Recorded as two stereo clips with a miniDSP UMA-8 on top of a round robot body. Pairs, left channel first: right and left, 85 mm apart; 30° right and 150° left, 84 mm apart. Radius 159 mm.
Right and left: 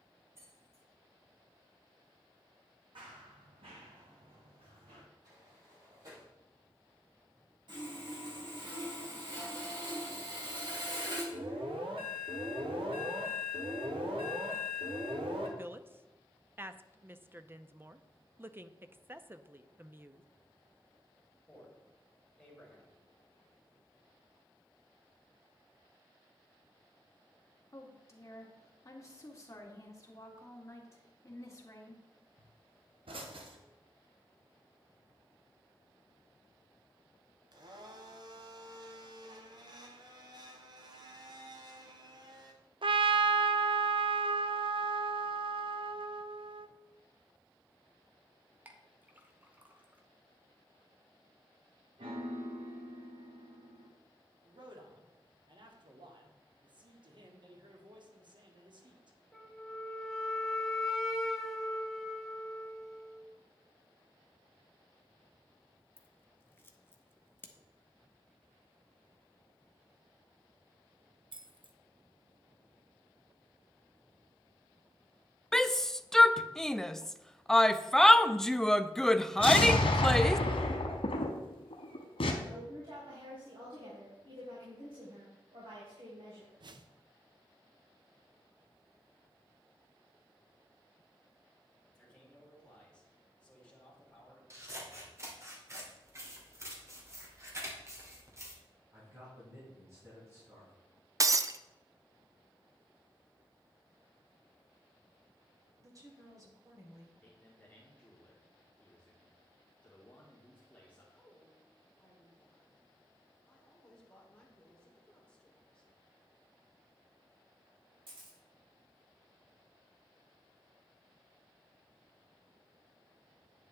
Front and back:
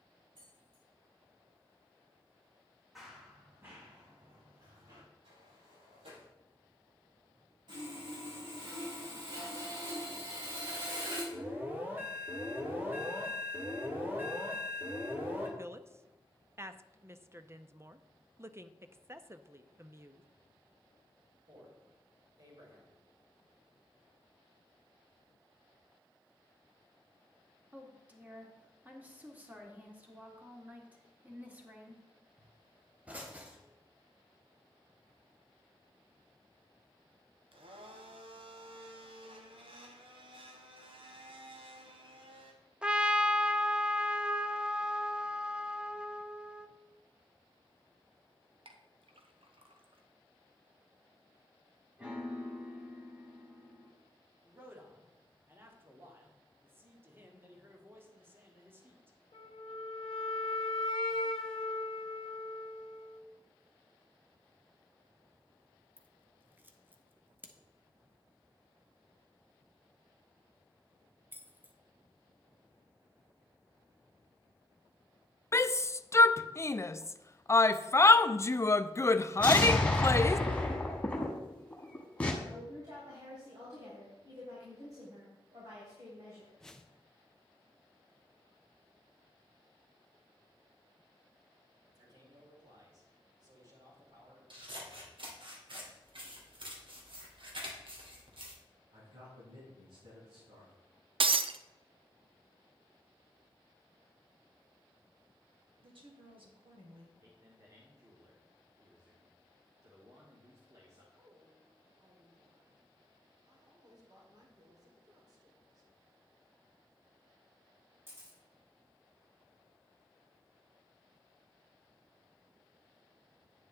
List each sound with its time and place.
0.3 s keys jangling: 145° left, 6 m
3.0 s running footsteps: 60° left, 1.7 m; by 5.0 s 105° left, 4 m
5.2 s a sliding door: 135° left, 6 m
7.7 s sawing: 120° left, 4 m
11.3 s an alarm: 85° left, 2 m
15.6 s a woman speaking: 130° left, 0.8 m
21.5 s a man speaking: 165° right, 4 m
27.7 s a woman speaking: 140° right, 2.5 m
32.4 s a pop: 75° left, 1.3 m
37.5 s a blender: 130° left, 0.9 m
42.8 s a trumpet: 70° left, 0.6 m
48.6 s a clink: 160° left, 1.0 m
52.0 s a piano: 75° left, 1.4 m
54.4 s a man speaking: 90° left, 1.9 m
59.3 s a flute: 5° right, 0.7 m
66.0 s scissors: 150° right, 1.3 m
71.3 s keys jangling: 80° left, 1.1 m
75.5 s a shout: 10° right, 0.7 m
79.4 s an explosion: 105° right, 0.9 m
82.4 s a woman speaking: 110° left, 4 m
86.6 s a whoosh: 55° left, 0.6 m
91.9 s a man speaking: 170° right, 4 m
94.5 s scissors: 145° left, 2.5 m
98.9 s a man speaking: 145° left, 5.5 m
101.2 s breaking glass: 140° left, 0.5 m
105.8 s a woman speaking: 140° left, 3 m
107.2 s a man speaking: 160° right, 1.9 m
111.1 s a woman speaking: 170° right, 3 m
118.1 s a camera shutter: 90° left, 5.5 m